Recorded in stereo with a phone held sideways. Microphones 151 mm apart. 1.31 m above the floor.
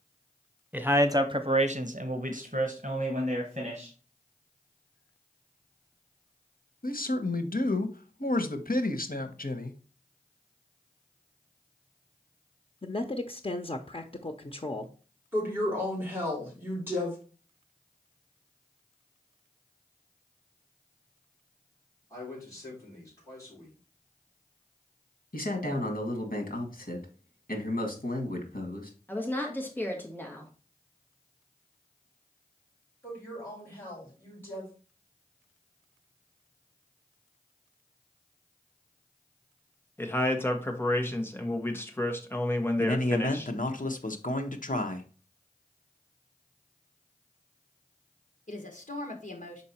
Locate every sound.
0.7 s a man speaking: 10° right (ahead or behind), 0.9 m; by 3.9 s 50° right (ahead or behind), 1.9 m
6.8 s a man speaking: 70° left (ahead or behind), 0.9 m
12.8 s a man speaking: 40° left (ahead or behind), 0.5 m
15.3 s a woman speaking: 15° right (ahead or behind), 3 m
22.1 s a man speaking: 20° left (ahead or behind), 4 m
25.3 s a man speaking: 70° left (ahead or behind), 1.9 m
29.1 s a woman speaking: 15° left (ahead or behind), 2.0 m
33.0 s a woman speaking: 15° left (ahead or behind), 5 m
40.0 s a man speaking: 15° left (ahead or behind), 1.2 m
42.8 s a man speaking: 60° left (ahead or behind), 0.9 m
48.5 s a woman speaking: 55° left (ahead or behind), 1.5 m